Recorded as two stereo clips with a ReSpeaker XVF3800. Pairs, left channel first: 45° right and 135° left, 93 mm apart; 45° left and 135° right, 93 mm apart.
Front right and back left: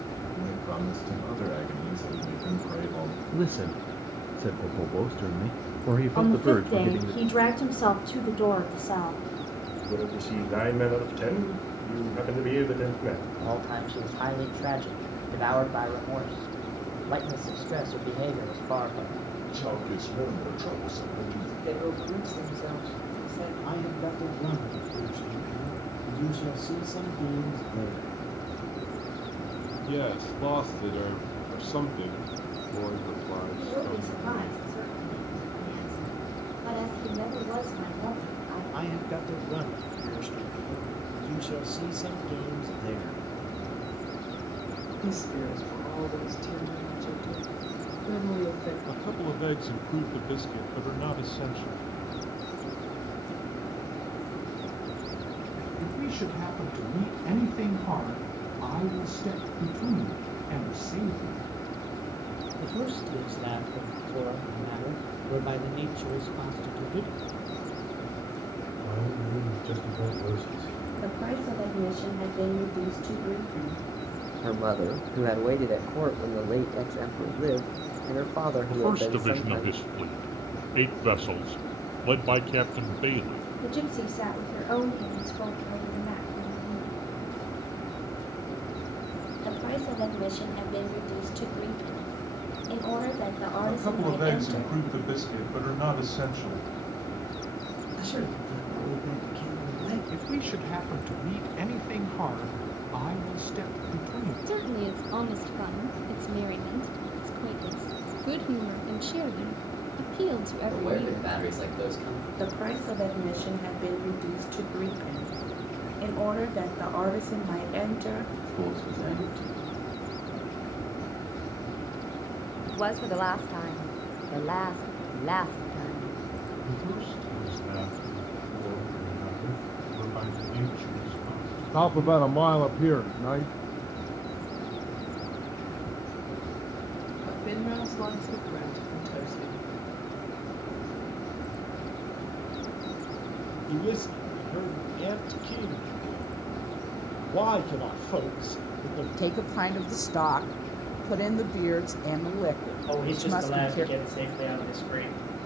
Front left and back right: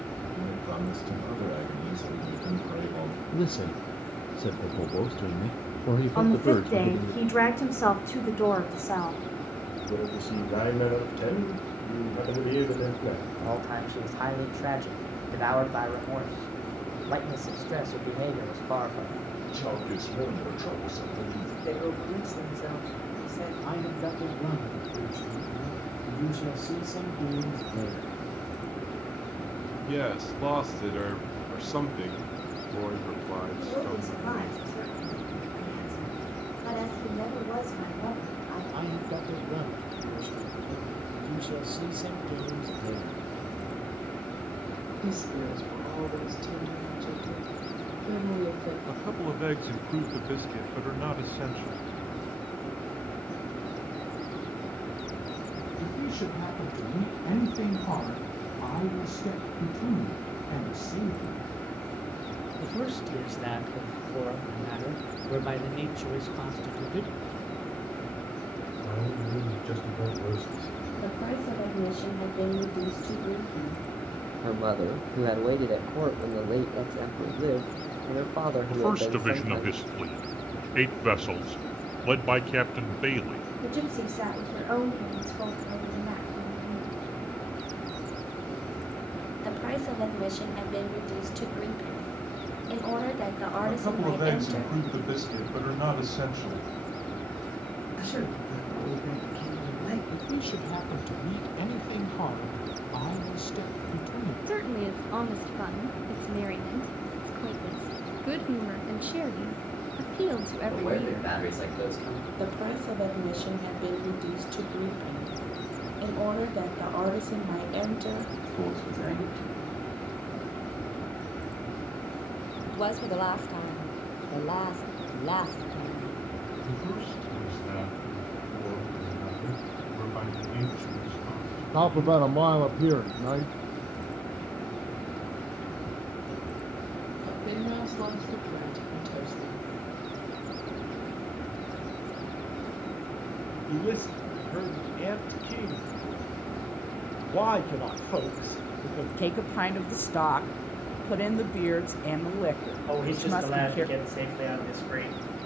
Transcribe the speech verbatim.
and they promised him other agonies and made him hurry home. Listen, said Popopo sternly, for he felt the birds were getting... On the fifth day, he dragged himself to the door of the cell. Well, if you see nine men out of ten, you happen to be here the tenth man. At all times he was highly tragic, devoured by remorse. Lightness of stress or behavior was far from him. Talk is no more troublesome than these. They overreach themselves, he said. I have nothing wrong with these people. You shall see some beings there. Yes, lost it or, or something, Lloyd replied. You will be surprised, certainly. But as he never was my lover, I, I have nothing wrong with these people. You shall see some beings there. His spirits were always tender and gentle. Generally affect. A couple of eggs improve the biscuit, but are not essential. If we should happen to meet anything hard, I will step between you and save you. The first is that of form and matter, whereby the nature is constituted. By all means, just about roses. The price of admission had been reduced to briefing. Her mother, who had waited at court when the late ex-emperor lived, and her father, who had been sometimes... The first division of his fleet, eight vessels, led by Captain Bailey. The gypsy sat with her own hands folded over the mat in her hand. The price of admission had been reduced to briefing, in order that the artisan... A couple of eggs enter. Improve the biscuit, but are not essential. Certainly, if we should happen to meet anything hard, I will step between. Certainly it's honest fun, it's merriment, it's coldness, good humor, and charity appeal to every... But where did batteries like those come from? The price of admission had been reduced to briefing, in order that the artisan might enter. Schools was empty. It was for the last time. The last, last time. The first is that of form and matter, whereby the nature is constituted. Stop about a mile up here, Knight. A thin now slice of bread and toasting. Ulysses heard the ant king. Why can our folks take a pint of the stock, put in the beards and the liquor? Oh, he's just allowed to get safely out of his screen.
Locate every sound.
0.3 s a man speaking: 145° right, 1.7 m
3.3 s a man speaking: 65° left, 0.5 m
6.2 s a woman speaking: 20° right, 1.7 m
9.8 s a man speaking: 50° left, 1.9 m
13.4 s a man speaking: 170° left, 1.4 m
19.4 s a man speaking: 95° left, 6 m
21.6 s a woman speaking: 105° left, 3.5 m
23.6 s a man speaking: 20° right, 1.6 m
29.9 s a man speaking: 45° right, 1.3 m
33.6 s a woman speaking: 105° left, 4 m
38.7 s a man speaking: 145° right, 1.2 m
45.0 s a woman speaking: 100° right, 3 m
48.9 s a man speaking: 65° right, 0.7 m
55.8 s a woman speaking: 95° left, 2.5 m
62.6 s a man speaking: 135° left, 1.3 m
68.8 s a man speaking: 125° left, 7 m
71.0 s a woman speaking: 70° left, 2.0 m
74.4 s a man speaking: 170° right, 0.7 m
78.7 s a man speaking: 140° left, 0.6 m
83.6 s a woman speaking: 70° right, 3.5 m
89.4 s a woman speaking: 40° right, 2.5 m
93.7 s a man speaking: straight behind, 2.5 m
98.0 s a man speaking: 120° left, 4.5 m
100.1 s a woman speaking: 60° left, 0.9 m
104.5 s a woman speaking: 150° left, 0.7 m
110.7 s a man speaking: 115° left, 4 m
112.4 s a woman speaking: 155° right, 2 m
118.4 s a man speaking: 130° left, 3 m
122.7 s a woman speaking: 30° left, 0.8 m
126.7 s a man speaking: 115° left, 7 m
131.7 s a man speaking: 115° right, 0.5 m
137.2 s a woman speaking: 110° right, 2.5 m
143.7 s a man speaking: 25° right, 1.2 m
149.2 s a woman speaking: 15° right, 0.6 m
152.9 s a man speaking: 70° right, 2.5 m